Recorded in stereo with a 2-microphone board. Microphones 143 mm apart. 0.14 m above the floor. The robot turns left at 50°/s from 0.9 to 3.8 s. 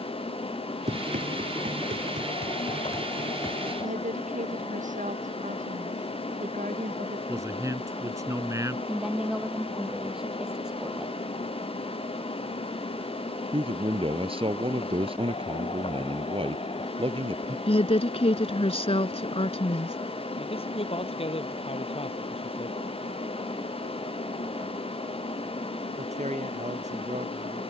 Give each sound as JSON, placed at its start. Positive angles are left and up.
{"t": 0.9, "sound": "running footsteps", "side_deg": -50}
{"t": 3.8, "sound": "a woman speaking", "side_deg": -60}
{"t": 7.3, "sound": "a man speaking", "side_deg": -25}
{"t": 8.9, "sound": "a woman speaking", "side_deg": -5}
{"t": 13.5, "sound": "a man speaking", "side_deg": -40}
{"t": 17.7, "sound": "a woman speaking", "side_deg": 45}
{"t": 20.4, "sound": "a man speaking", "side_deg": 45}
{"t": 26.0, "sound": "a man speaking", "side_deg": -55}